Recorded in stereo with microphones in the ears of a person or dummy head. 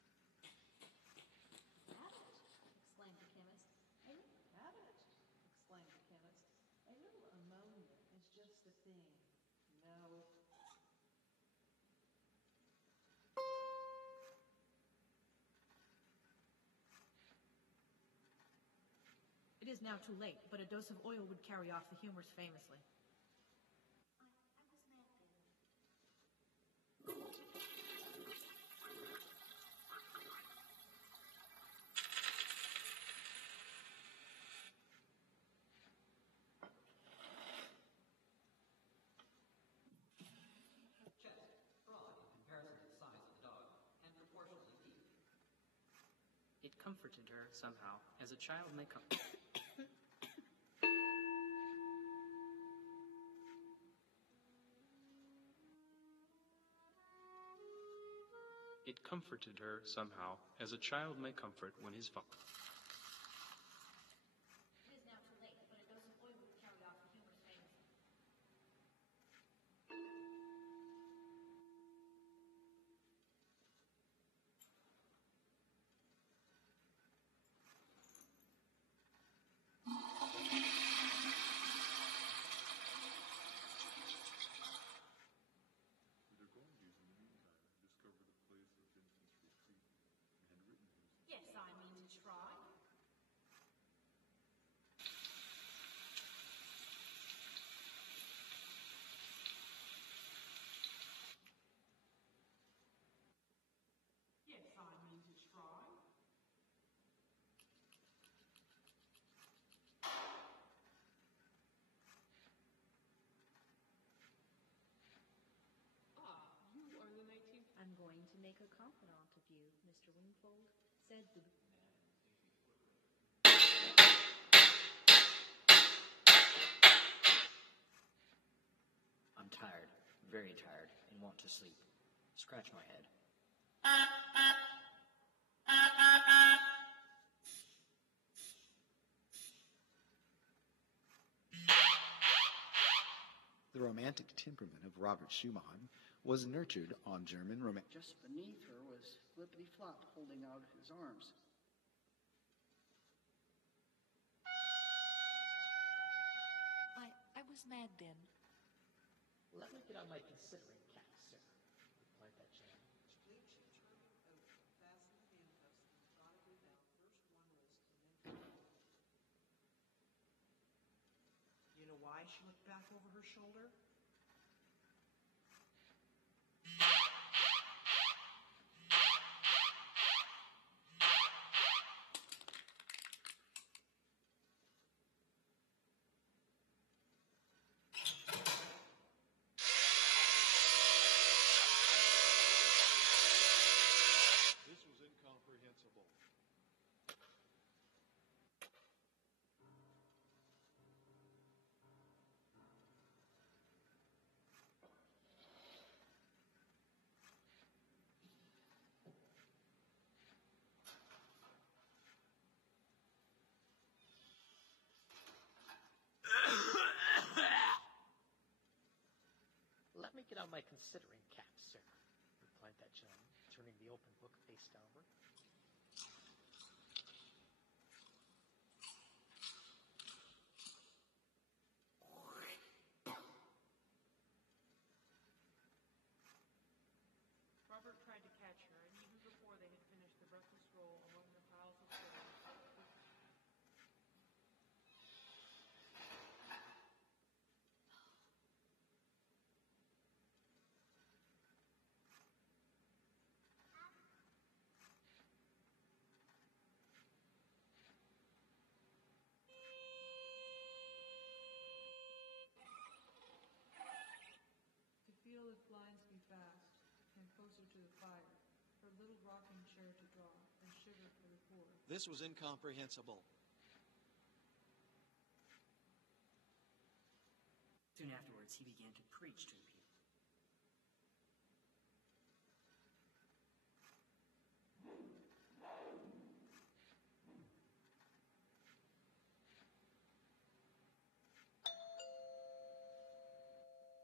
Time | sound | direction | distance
0.4 | running footsteps | 50° left (ahead or behind) | 2 m
1.8 | a woman speaking | 80° left | 3 m
4.3 | a woman speaking | 25° right (ahead or behind) | 3.5 m
10.5 | a squeak | 25° right (ahead or behind) | 0.7 m
13.4 | a guitar | centre (ahead or behind) | 3 m
19.6 | a woman speaking | 85° left | 0.8 m
24.2 | a woman speaking | 85° left | 5.5 m
27.0 | a toilet flushing | 15° right (ahead or behind) | 2 m
32.0 | a dropped coin | 45° right (ahead or behind) | 0.7 m
36.6 | a drawer | 45° right (ahead or behind) | 0.6 m
41.2 | a man speaking | 75° left (ahead or behind) | 7 m
46.6 | a man speaking | 75° right (ahead or behind) | 1.6 m
49.1 | a cough | 60° left (ahead or behind) | 0.8 m
50.8 | a bell | 30° left (ahead or behind) | 1.5 m
54.3 | a flute | 30° right (ahead or behind) | 2.5 m
58.9 | a man speaking | 5° left (ahead or behind) | 1.1 m
62.3 | crumpling | 80° right | 2.5 m
64.8 | a woman speaking | 45° left (ahead or behind) | 8.5 m
69.9 | a bell | 10° left (ahead or behind) | 9 m
74.6 | a sliding door | 65° left (ahead or behind) | 1.7 m
79.8 | a toilet flushing | 65° right (ahead or behind) | 5 m
86.3 | a man speaking | 55° right (ahead or behind) | 3 m
91.3 | a woman speaking | 50° right (ahead or behind) | 5.5 m
95.0 | frying | 50° right (ahead or behind) | 0.6 m
101.5 | a finger snap | 45° right (ahead or behind) | 2.5 m
104.5 | a woman speaking | 15° left (ahead or behind) | 10 m
107.6 | scissors | 10° right (ahead or behind) | 3.5 m
110.0 | a clap | 85° left | 9 m
116.2 | a woman speaking | 50° left (ahead or behind) | 2.5 m
117.8 | a woman speaking | 45° left (ahead or behind) | 1.3 m
121.6 | a man speaking | 25° right (ahead or behind) | 8.5 m
123.4 | hammering | 5° right (ahead or behind) | 0.9 m
129.4 | a man speaking | 10° left (ahead or behind) | 1.9 m
133.8 | a car horn | 40° right (ahead or behind) | 2 m
137.4 | a hiss | 65° right (ahead or behind) | 4.5 m
141.5 | an alarm | 35° right (ahead or behind) | 1.4 m
143.7 | a man speaking | 70° left (ahead or behind) | 0.5 m
147.9 | a man speaking | 5° left (ahead or behind) | 2.5 m
154.4 | a trumpet | 70° right (ahead or behind) | 2.5 m
157.0 | a woman speaking | 40° left (ahead or behind) | 0.8 m
159.5 | a man speaking | 5° right (ahead or behind) | 1.7 m
163.2 | a woman speaking | 55° left (ahead or behind) | 5 m
168.2 | a thud | 15° left (ahead or behind) | 9 m
171.7 | a man speaking | 55° left (ahead or behind) | 1.6 m
176.7 | an alarm | 40° right (ahead or behind) | 2.5 m
182.1 | crushing | 55° left (ahead or behind) | 1.0 m
187.9 | a door slam | 70° left (ahead or behind) | 3 m
189.6 | hammering | 70° right (ahead or behind) | 0.8 m
194.6 | a man speaking | 35° right (ahead or behind) | 1.0 m
197.1 | hammering | 45° right (ahead or behind) | 1.9 m
199.6 | a piano | 85° left | 4 m
204.8 | a drawer | 10° right (ahead or behind) | 7.5 m
210.8 | a squeak | 80° right | 2.5 m
216.2 | a cough | 65° left (ahead or behind) | 0.6 m
219.9 | a man speaking | 10° left (ahead or behind) | 0.6 m
225.4 | chewing | 85° left | 6.5 m
232.0 | throat clearing | 15° left (ahead or behind) | 3 m
237.7 | a woman speaking | 50° right (ahead or behind) | 2.5 m
241.9 | a squeak | 15° left (ahead or behind) | 5.5 m
247.9 | whispering | 50° right (ahead or behind) | 3.5 m
253.7 | a child speaking | 65° right (ahead or behind) | 4.5 m
259.5 | a violin | 35° right (ahead or behind) | 0.7 m
262.6 | a squeak | 50° right (ahead or behind) | 1.3 m
265.1 | a woman speaking | 45° left (ahead or behind) | 1.7 m
271.9 | a man speaking | 35° right (ahead or behind) | 0.5 m
278.0 | a man speaking | 65° right (ahead or behind) | 2.5 m
284.7 | a whoosh | 10° left (ahead or behind) | 3.5 m
291.6 | a doorbell | 40° left (ahead or behind) | 0.8 m